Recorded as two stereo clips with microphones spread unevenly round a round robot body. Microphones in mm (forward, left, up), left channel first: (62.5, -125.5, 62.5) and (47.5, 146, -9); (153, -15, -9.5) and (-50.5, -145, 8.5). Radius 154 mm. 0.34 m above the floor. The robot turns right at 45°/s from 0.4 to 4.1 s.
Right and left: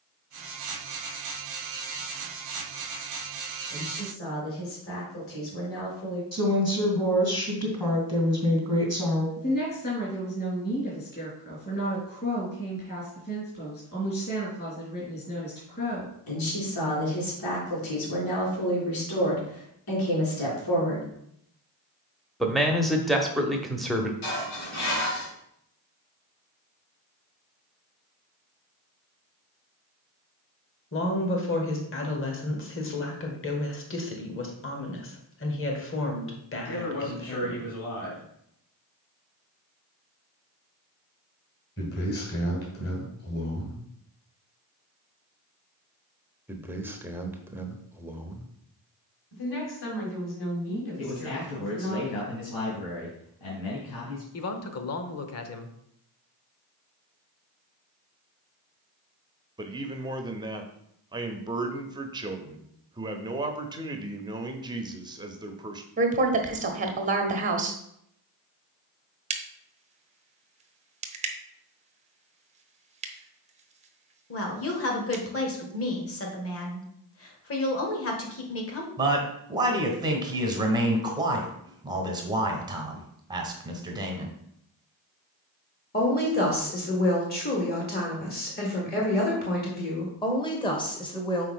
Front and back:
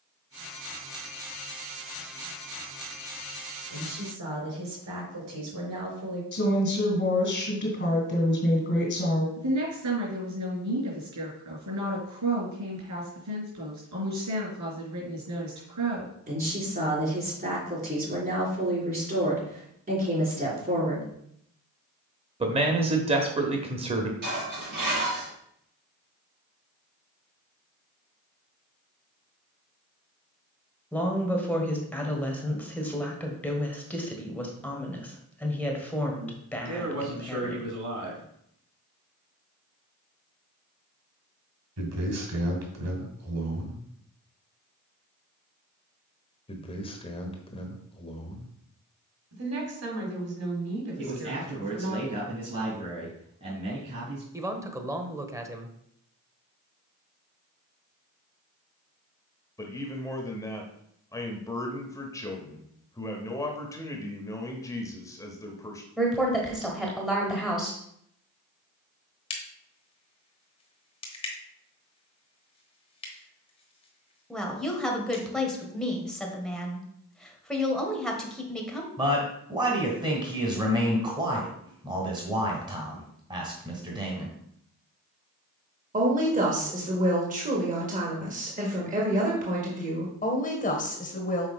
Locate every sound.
3.7 s a woman speaking: 155° right, 4 m; by 6.2 s 140° right, 4 m
6.3 s a woman speaking: 5° right, 3 m
9.4 s a woman speaking: 150° right, 4 m
16.3 s a woman speaking: 95° right, 4 m
22.4 s a man speaking: 160° left, 1.0 m
24.2 s dishes clattering: 105° right, 4.5 m
30.9 s a woman speaking: 45° right, 1.7 m
36.6 s a man speaking: 135° right, 3.5 m
41.8 s a man speaking: 150° right, 2.5 m
46.5 s a man speaking: 55° left, 1.0 m
49.3 s a woman speaking: 140° right, 2.5 m
51.0 s a man speaking: 85° right, 4 m
54.3 s a man speaking: 70° right, 1.0 m
59.6 s a man speaking: 90° left, 0.9 m
66.0 s a woman speaking: 120° left, 1.1 m
69.3 s a crack: 80° left, 1.0 m
74.3 s a woman speaking: 50° right, 1.8 m
79.0 s a man speaking: 140° left, 1.3 m
85.9 s a woman speaking: 135° right, 1.5 m
90.2 s a woman speaking: 5° right, 1.3 m